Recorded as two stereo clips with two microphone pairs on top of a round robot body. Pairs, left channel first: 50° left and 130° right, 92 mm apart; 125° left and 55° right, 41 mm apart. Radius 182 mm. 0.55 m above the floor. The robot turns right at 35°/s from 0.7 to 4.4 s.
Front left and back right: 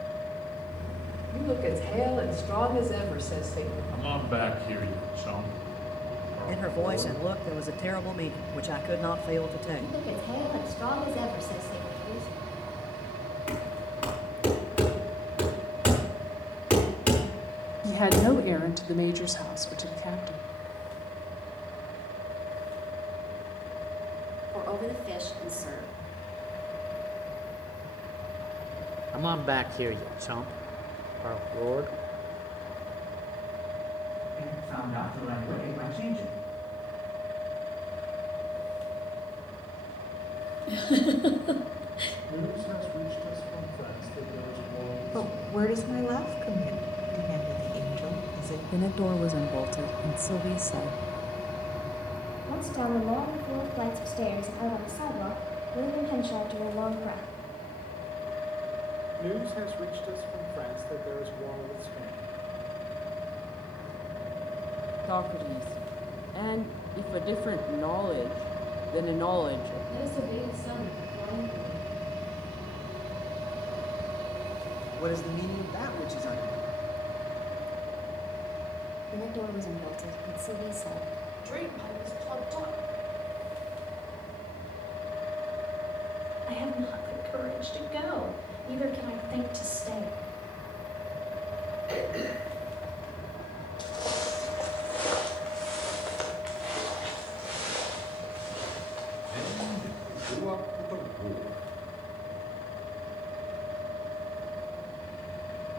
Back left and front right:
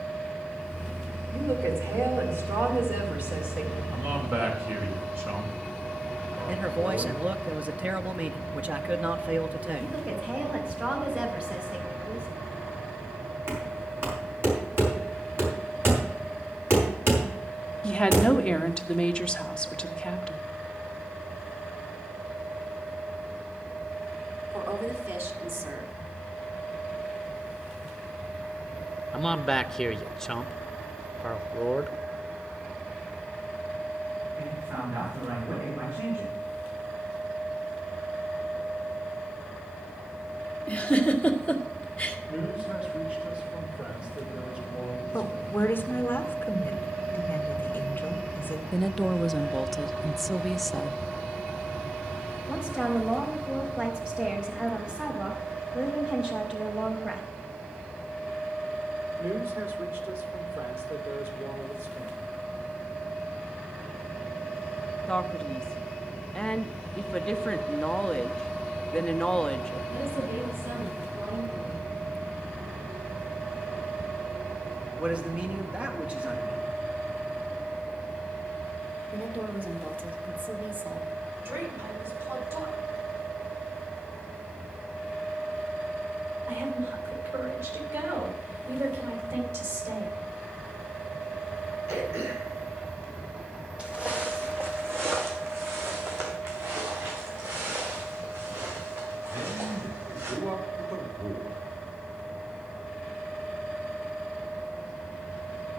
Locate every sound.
1.3 s a woman speaking: 75° right, 3.5 m; by 3.8 s 10° left, 3.5 m
3.9 s a man speaking: 35° right, 3.5 m; by 7.2 s 20° right, 3.5 m
6.5 s a man speaking: 5° right, 1.1 m
9.8 s a woman speaking: 5° left, 3.5 m
13.5 s knocking: 25° right, 5 m
17.8 s a woman speaking: 70° left, 1.5 m
24.5 s a woman speaking: 50° right, 2.5 m
29.1 s a man speaking: 165° right, 0.7 m
34.4 s a man speaking: 50° right, 7 m
40.7 s a giggle: 65° left, 2 m
42.3 s a man speaking: 10° left, 2.5 m
45.1 s a woman speaking: 90° left, 1.5 m
48.7 s a woman speaking: 45° left, 0.6 m
52.5 s a woman speaking: 15° left, 4 m
59.2 s a man speaking: 55° right, 2.5 m
65.1 s a man speaking: 60° left, 0.9 m
69.9 s a woman speaking: 80° right, 7 m
75.0 s a man speaking: 5° left, 1.8 m
79.1 s a woman speaking: 10° right, 2.0 m
81.4 s a woman speaking: 50° right, 8 m
86.5 s a woman speaking: 55° right, 5.5 m
91.9 s throat clearing: 55° right, 3.5 m
93.8 s footsteps: 10° left, 1.9 m; by 100.3 s 60° right, 7.5 m
99.3 s a man speaking: 40° right, 3.5 m